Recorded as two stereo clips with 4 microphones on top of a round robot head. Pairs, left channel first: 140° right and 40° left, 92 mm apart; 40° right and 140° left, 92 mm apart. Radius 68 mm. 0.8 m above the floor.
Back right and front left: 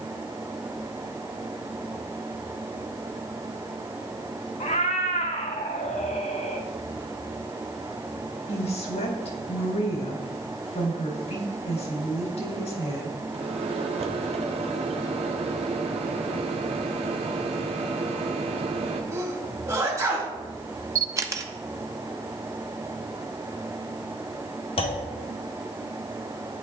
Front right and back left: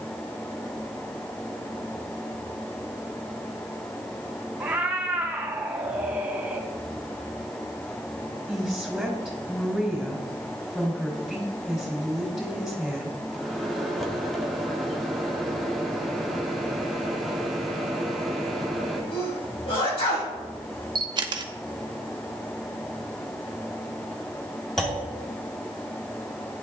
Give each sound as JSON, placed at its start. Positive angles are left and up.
{"t": 4.6, "sound": "a cat meowing", "azimuth_deg": -150, "distance_m": 0.8}
{"t": 8.5, "sound": "a woman speaking", "azimuth_deg": -130, "distance_m": 4.0}
{"t": 13.3, "sound": "a microwave", "azimuth_deg": 45, "distance_m": 1.7}
{"t": 19.1, "sound": "a sneeze", "azimuth_deg": -15, "distance_m": 6.0}
{"t": 20.9, "sound": "a camera shutter", "azimuth_deg": 100, "distance_m": 1.1}
{"t": 24.8, "sound": "a clunk", "azimuth_deg": -125, "distance_m": 2.0}